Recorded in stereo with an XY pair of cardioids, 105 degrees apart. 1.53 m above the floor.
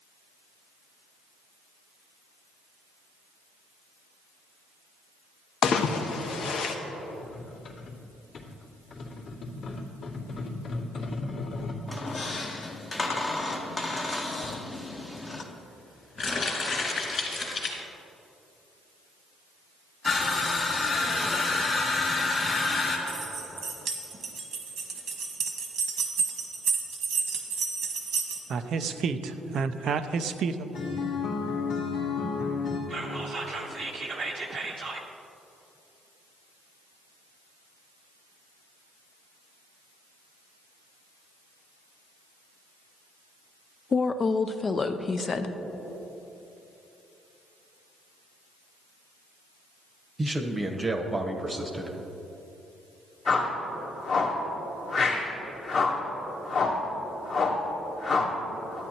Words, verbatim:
At his feet, and at his feet. No more that I'm thinking of it at any time. Poor old fellow, he said. He shouldn't be in jail, Bobby persisted.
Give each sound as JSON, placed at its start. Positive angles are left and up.
{"t": 5.6, "sound": "a splash", "azimuth_deg": 60, "distance_m": 0.9}
{"t": 7.2, "sound": "cutlery clinking", "azimuth_deg": 65, "distance_m": 2.5}
{"t": 11.9, "sound": "a squeak", "azimuth_deg": 40, "distance_m": 1.1}
{"t": 14.4, "sound": "crumpling", "azimuth_deg": 45, "distance_m": 3.0}
{"t": 20.1, "sound": "crushing", "azimuth_deg": 45, "distance_m": 2.5}
{"t": 23.1, "sound": "keys jangling", "azimuth_deg": -60, "distance_m": 1.4}
{"t": 28.5, "sound": "a man speaking", "azimuth_deg": -55, "distance_m": 0.5}
{"t": 30.7, "sound": "a guitar", "azimuth_deg": 70, "distance_m": 1.9}
{"t": 32.9, "sound": "whispering", "azimuth_deg": -55, "distance_m": 0.9}
{"t": 43.9, "sound": "a woman speaking", "azimuth_deg": 35, "distance_m": 0.5}
{"t": 50.2, "sound": "a man speaking", "azimuth_deg": -25, "distance_m": 1.0}
{"t": 53.3, "sound": "a whoosh", "azimuth_deg": 50, "distance_m": 1.7}